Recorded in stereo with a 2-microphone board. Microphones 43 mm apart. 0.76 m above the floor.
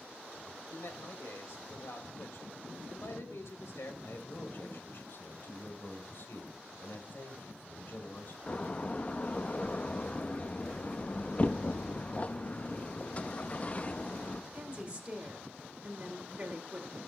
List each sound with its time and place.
0.7 s a man speaking: 70° left (ahead or behind), 4.5 m
4.0 s a man speaking: 50° left (ahead or behind), 3.5 m
8.5 s a door slam: 30° left (ahead or behind), 0.6 m
14.5 s a woman speaking: 25° right (ahead or behind), 2.5 m